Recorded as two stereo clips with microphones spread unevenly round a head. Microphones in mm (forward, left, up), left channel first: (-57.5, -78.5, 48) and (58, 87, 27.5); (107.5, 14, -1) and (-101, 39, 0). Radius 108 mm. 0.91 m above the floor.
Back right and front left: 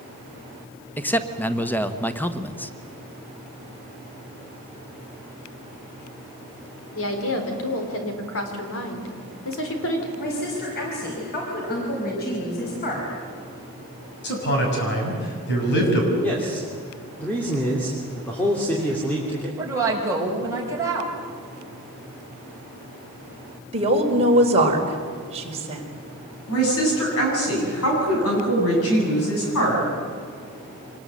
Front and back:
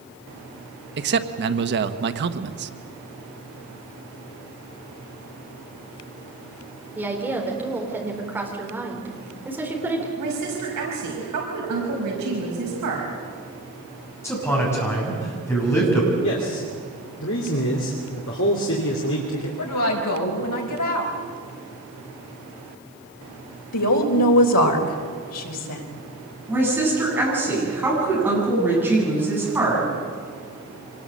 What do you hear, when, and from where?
1.0 s a man speaking: 150° left, 1.3 m
7.0 s a woman speaking: 105° right, 4 m
10.2 s a woman speaking: 170° right, 5 m
14.2 s a man speaking: 85° right, 6 m
16.2 s a man speaking: 40° right, 3 m
19.6 s a woman speaking: 20° right, 5.5 m
23.7 s a woman speaking: 5° right, 3.5 m
26.5 s a woman speaking: 105° right, 8.5 m